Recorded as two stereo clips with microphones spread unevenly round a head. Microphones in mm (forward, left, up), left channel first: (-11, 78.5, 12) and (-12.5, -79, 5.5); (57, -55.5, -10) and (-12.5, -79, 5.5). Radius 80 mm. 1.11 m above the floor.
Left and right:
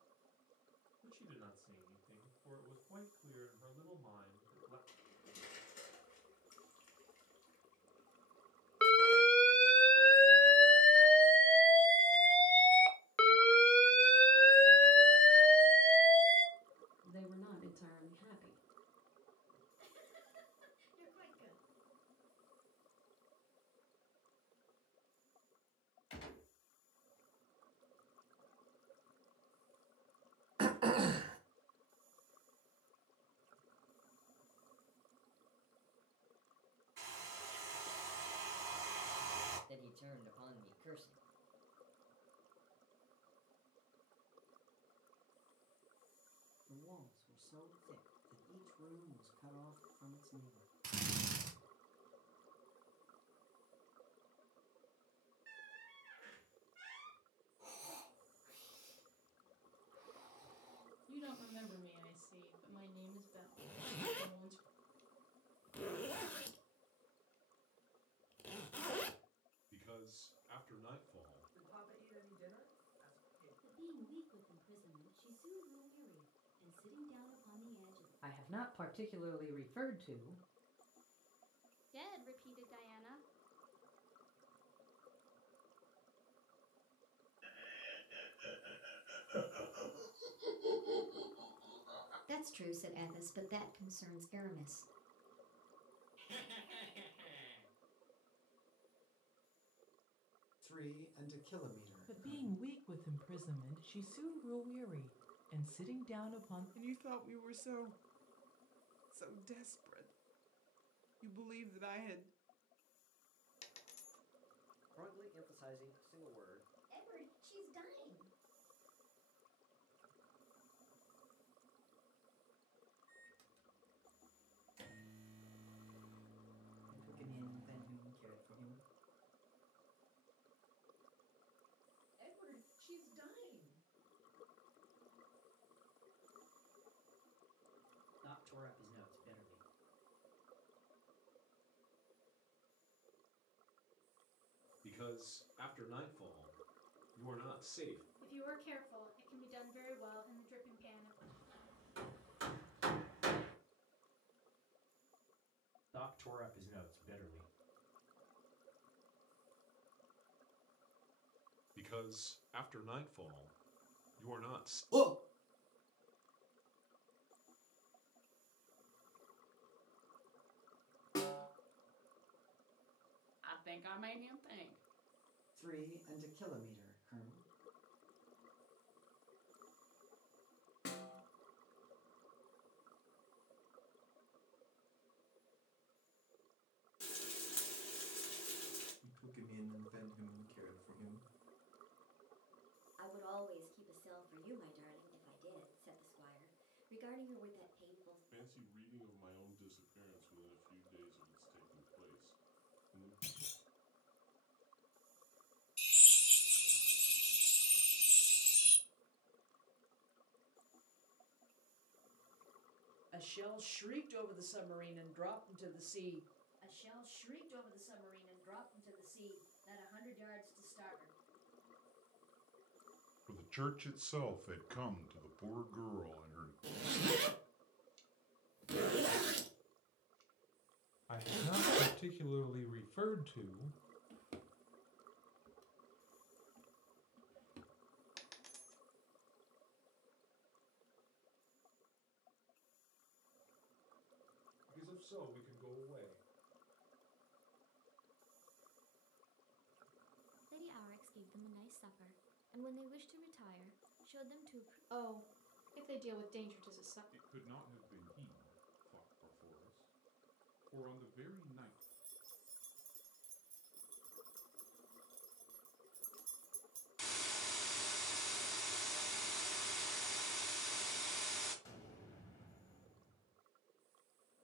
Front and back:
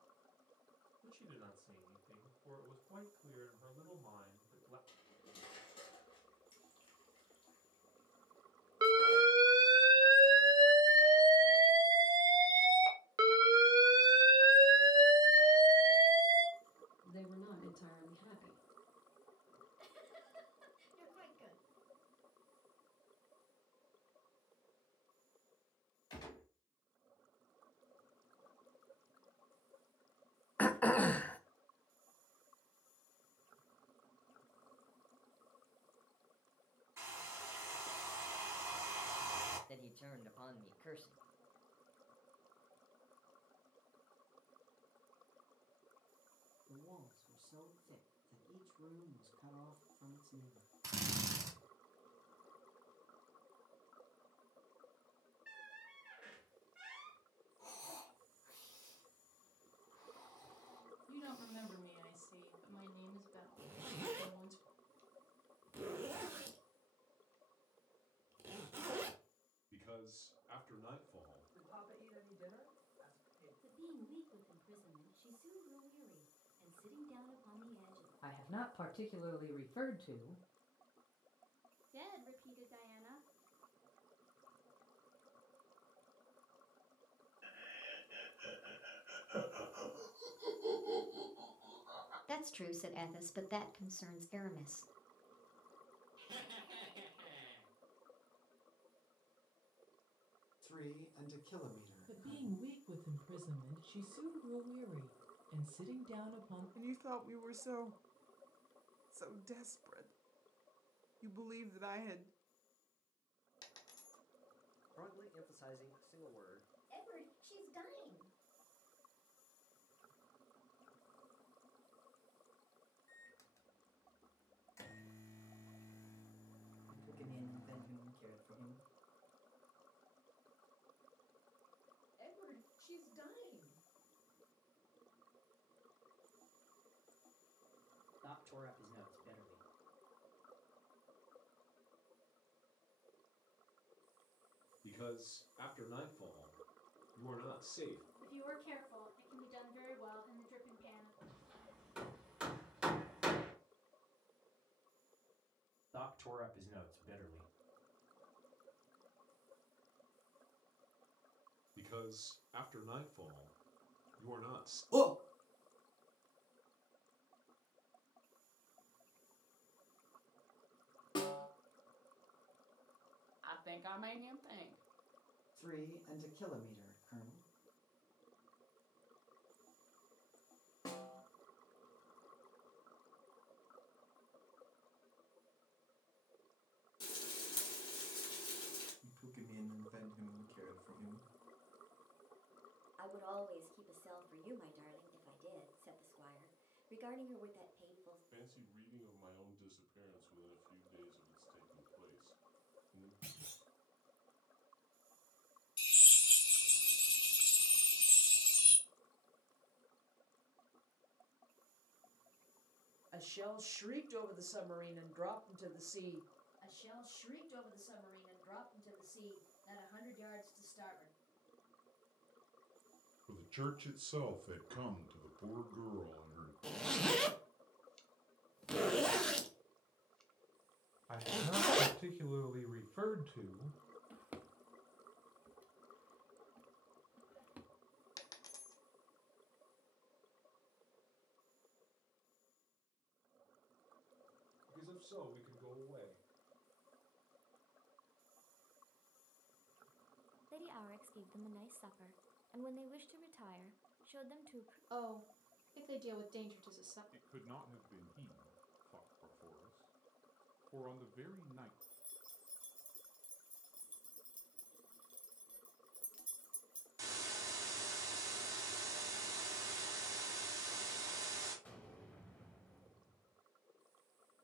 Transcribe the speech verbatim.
But she did not say anything, for it was quite clear in her little mind that black... They were not entirely happy. You're quite good. Then he turned upon me, cursing. The walls were so thick that each room was cut off from its neighbor. You don't remember me, I see, but my name is Belle. Because after nightfall... Did Papa eat any dinner? But being weak with imprisonment, she soon grew weary, and sitting down upon the edge of... I have not particularly referred to... Dead, repeated Diana. That's true, said Athos, but that concerns Aramis. Three and a kilometer. But being weak with imprisonment, she soon grew weary, and sitting down upon... And you thought we were so... so desperate. You believed that I had... Strongly emphasizing a single word. Edward, she's dying. I took him in and fed him and cared for him. Edward, she's dying. Doc tore up his notes bitterly. Because after nightfall, you are not safe. If you are careful, it can be done very well in the dripping pan of... Doc tore up his notes bitterly. Because after nightfall, you are not... S- oh! I think I made him think. Three and a kilometer, Colonel. You took him in and fed him and cared for him. I would always keep a cell for you, my darling, if I did, said the squire, regarding her with that painful... Fancy reading of my own disappearance within a few days of its taking place. And then... A shell shrieked over the submarine and dropped into the sea. A shell shrieked over the submarine and dropped into the sea, not a hundred yards to starboard. For the church itself had come to the poor girl and her... I have not particularly referred to... Because if so, we could go away. Lady Aurex gave them a nice supper, and when they wished to retire, showed them to... Pr- oh, if they deal with danger to society... It could not have been he, thought Barforas, for on the very night...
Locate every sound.
1.0 s a man speaking: 150° right, 1.7 m
4.9 s cutlery clinking: 50° left, 0.7 m
8.8 s an alarm: 170° left, 0.7 m
17.0 s a woman speaking: 15° left, 2 m
19.5 s a giggle: 75° right, 2.5 m
26.1 s a gunshot: 45° left, 1.3 m
30.6 s throat clearing: 55° right, 0.5 m
37.0 s a hair dryer: 110° right, 3 m
39.7 s a man speaking: 45° right, 0.8 m
46.7 s a man speaking: 155° right, 2 m
50.8 s a drill: 130° right, 1.2 m
55.5 s a squeak: 85° right, 1.9 m
57.6 s breathing: 15° right, 2.5 m
61.1 s a woman speaking: 25° right, 2 m
63.6 s a zipper: 165° left, 0.5 m
69.7 s a man speaking: 110° right, 3 m
71.5 s a woman speaking: 110° right, 3 m
73.6 s a woman speaking: 95° right, 2.5 m
78.2 s a man speaking: 5° left, 0.8 m
81.9 s a woman speaking: 170° right, 0.6 m
87.4 s laughter: 105° right, 3 m
92.3 s a woman speaking: 50° right, 1.2 m
96.2 s laughter: 140° right, 1.7 m
100.6 s a man speaking: 30° left, 1.1 m
102.1 s a woman speaking: 175° left, 0.6 m
106.8 s a woman speaking: 110° right, 0.6 m
113.6 s a dropped coin: 60° left, 0.6 m
115.0 s a man speaking: 15° right, 1.0 m
116.9 s a woman speaking: 50° right, 2.5 m
123.1 s a microwave: 35° right, 0.9 m
126.9 s a man speaking: 95° right, 2 m
132.2 s a woman speaking: 25° right, 2 m
138.2 s a man speaking: 100° right, 2.5 m
144.8 s a man speaking: straight ahead, 1.3 m
148.2 s a woman speaking: 45° left, 1.9 m
151.2 s hammering: 85° right, 1.9 m
155.9 s a man speaking: 110° right, 3 m
161.8 s a man speaking: 175° right, 0.7 m
164.9 s a shout: 125° right, 0.8 m
171.2 s a snare drum: 25° left, 0.9 m
173.4 s a woman speaking: 120° right, 1.1 m
175.6 s a man speaking: 5° right, 1.2 m
180.8 s a snare drum: 80° left, 0.6 m
187.0 s frying: 5° left, 2 m
189.0 s a man speaking: 110° right, 2 m
193.0 s a woman speaking: 100° right, 1.6 m
198.3 s a man speaking: 145° right, 1.9 m
203.2 s a clunk: 120° left, 0.7 m
205.8 s a drill: 5° left, 1.8 m
213.1 s a woman speaking: 115° right, 1.1 m
216.6 s a woman speaking: 15° right, 2 m
223.3 s a man speaking: 175° right, 0.8 m
226.6 s a zipper: 65° right, 1.0 m
231.1 s a man speaking: 115° left, 0.6 m
234.1 s a drawer: 115° right, 0.6 m
238.2 s a dropped coin: 5° left, 0.6 m
244.7 s a man speaking: 130° right, 1.7 m
250.5 s a woman speaking: 90° right, 0.6 m
254.9 s a woman speaking: 145° right, 1.2 m
257.1 s a man speaking: 95° right, 0.6 m
261.8 s keys jangling: 85° right, 1.3 m
267.0 s a hiss: 175° left, 0.9 m
271.6 s an explosion: 90° left, 0.9 m